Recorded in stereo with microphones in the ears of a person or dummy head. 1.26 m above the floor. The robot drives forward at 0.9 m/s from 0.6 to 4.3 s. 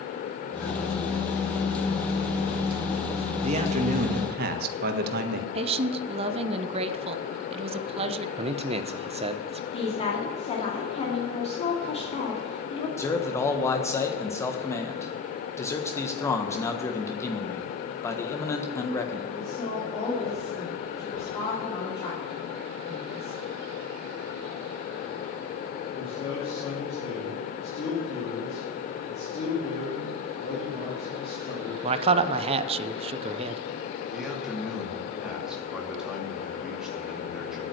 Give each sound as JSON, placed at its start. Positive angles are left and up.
{"t": 3.4, "sound": "a man speaking", "side_deg": -35, "distance_m": 1.8}
{"t": 5.5, "sound": "a woman speaking", "side_deg": -30, "distance_m": 0.7}
{"t": 8.4, "sound": "a man speaking", "side_deg": -25, "distance_m": 0.7}
{"t": 9.7, "sound": "a woman speaking", "side_deg": 35, "distance_m": 2.0}
{"t": 13.0, "sound": "a man speaking", "side_deg": 20, "distance_m": 1.3}
{"t": 19.3, "sound": "a woman speaking", "side_deg": 30, "distance_m": 2.5}
{"t": 25.9, "sound": "a man speaking", "side_deg": 35, "distance_m": 3.0}
{"t": 31.8, "sound": "a man speaking", "side_deg": -30, "distance_m": 0.5}
{"t": 34.1, "sound": "a man speaking", "side_deg": 0, "distance_m": 2.0}